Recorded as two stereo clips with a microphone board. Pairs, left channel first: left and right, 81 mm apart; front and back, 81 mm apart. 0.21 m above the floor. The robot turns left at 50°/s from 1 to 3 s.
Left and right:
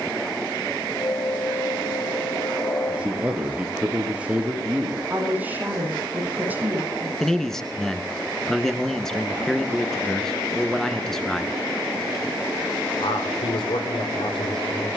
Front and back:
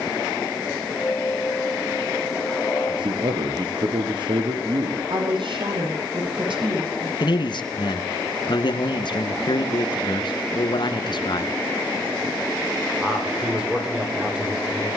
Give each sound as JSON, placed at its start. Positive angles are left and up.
{"t": 2.9, "sound": "a man speaking", "azimuth_deg": -160, "distance_m": 3.5}
{"t": 5.1, "sound": "a woman speaking", "azimuth_deg": -160, "distance_m": 10.0}
{"t": 7.2, "sound": "a man speaking", "azimuth_deg": 5, "distance_m": 2.5}
{"t": 13.0, "sound": "a man speaking", "azimuth_deg": 100, "distance_m": 6.5}